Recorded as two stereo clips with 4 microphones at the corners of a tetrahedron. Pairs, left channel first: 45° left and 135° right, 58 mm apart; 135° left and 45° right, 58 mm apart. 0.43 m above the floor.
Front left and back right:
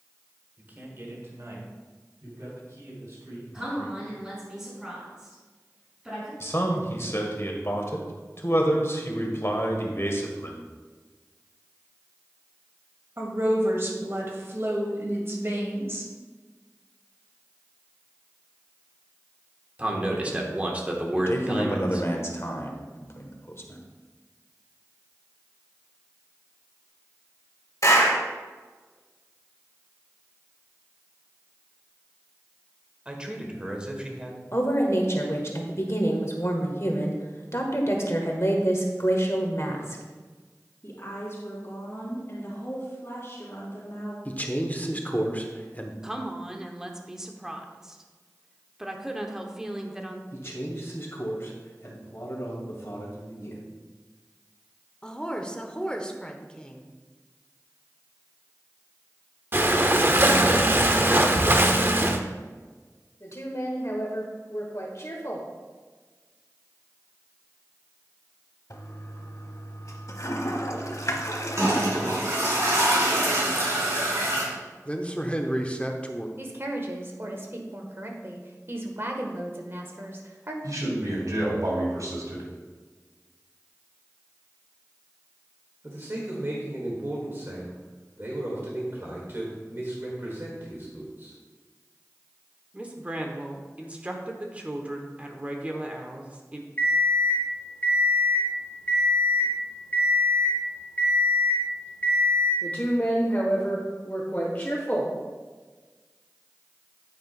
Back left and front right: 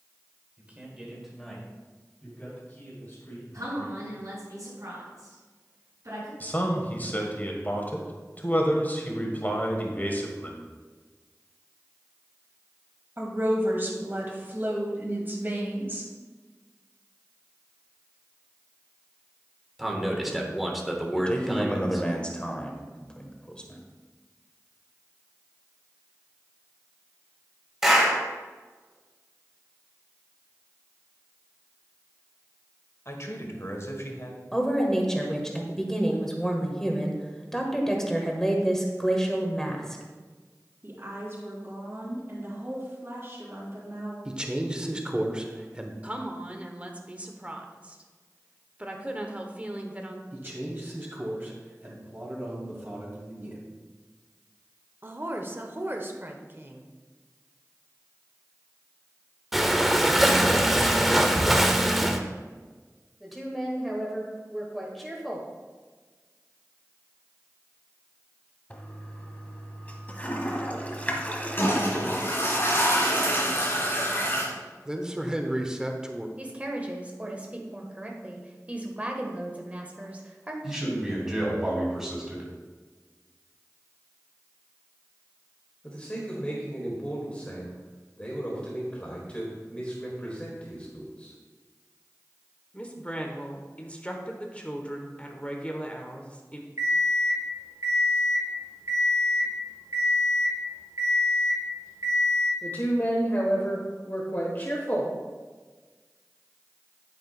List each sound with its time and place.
0.6 s a man speaking: 90° right, 1.7 m; by 4.1 s 170° right, 5 m
3.5 s a woman speaking: 65° right, 4.5 m
6.4 s a man speaking: 80° left, 1.6 m
13.2 s a woman speaking: 95° right, 2 m
19.8 s a man speaking: 130° right, 1.2 m
21.2 s a man speaking: 65° left, 1.3 m
27.8 s a clap: 35° left, 1.9 m
33.0 s a man speaking: 155° left, 1.3 m
34.5 s a woman speaking: 55° left, 1.4 m
40.8 s a woman speaking: straight ahead, 3.5 m
44.2 s a man speaking: 15° left, 1.0 m
46.0 s a woman speaking: 65° right, 0.9 m
50.3 s a man speaking: 5° left, 2 m
55.0 s a woman speaking: 25° right, 0.9 m
59.5 s breathing: 130° right, 0.7 m
63.2 s a woman speaking: 45° left, 1.3 m
68.7 s a toilet flushing: 70° left, 1.0 m
71.6 s a toilet flushing: 175° right, 3 m
74.8 s a man speaking: 10° left, 0.8 m
76.4 s a woman speaking: 105° right, 1.4 m
80.6 s a man speaking: 125° right, 3.5 m
85.8 s a man speaking: 165° right, 1.8 m
92.7 s a woman speaking: straight behind, 1.0 m
96.8 s an alarm clock: 20° right, 3 m
102.6 s a woman speaking: 95° left, 1.2 m